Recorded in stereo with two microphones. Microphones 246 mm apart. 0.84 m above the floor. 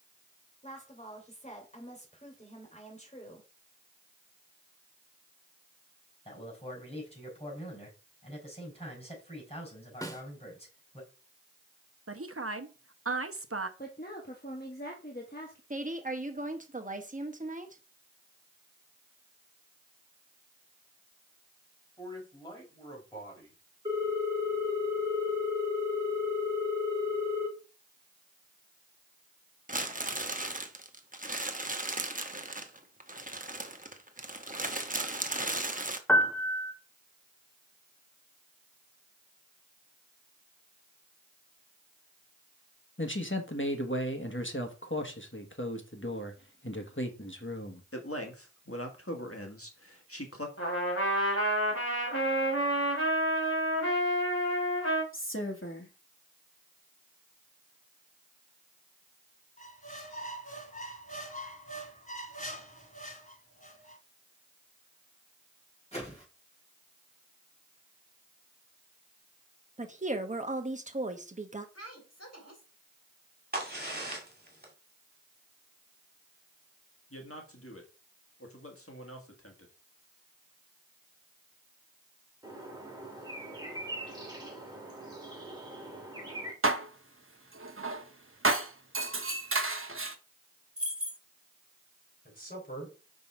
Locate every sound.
0.6 s a woman speaking: 30° left (ahead or behind), 2.5 m
6.2 s a man speaking: 25° left (ahead or behind), 4.5 m
10.0 s a snare drum: 15° left (ahead or behind), 1.1 m
12.1 s a woman speaking: 65° right (ahead or behind), 0.9 m
13.8 s a woman speaking: 40° left (ahead or behind), 1.3 m
15.7 s a woman speaking: 30° right (ahead or behind), 1.0 m
22.0 s a man speaking: 15° left (ahead or behind), 4 m
23.9 s a ringtone: 15° right (ahead or behind), 3.5 m
29.7 s crumpling: 35° right (ahead or behind), 0.9 m
36.1 s a piano: 5° left (ahead or behind), 0.5 m
43.0 s a man speaking: 50° left (ahead or behind), 1.3 m
47.9 s a man speaking: 65° left (ahead or behind), 1.6 m
50.6 s a trumpet: 60° left (ahead or behind), 2.5 m
55.1 s a woman speaking: 55° left (ahead or behind), 1.6 m
59.6 s a squeak: 35° left (ahead or behind), 1.4 m
65.9 s a whoosh: 25° left (ahead or behind), 4 m
69.8 s a woman speaking: 30° right (ahead or behind), 1.0 m
71.8 s a woman speaking: 80° left, 3 m
73.5 s a crack: 40° right (ahead or behind), 2.5 m
77.1 s a man speaking: 65° left (ahead or behind), 1.6 m
82.4 s a bird: 15° right (ahead or behind), 2.5 m
86.6 s dishes clattering: 60° right (ahead or behind), 0.8 m
90.8 s keys jangling: 65° right (ahead or behind), 0.9 m
92.2 s a man speaking: 35° left (ahead or behind), 4.5 m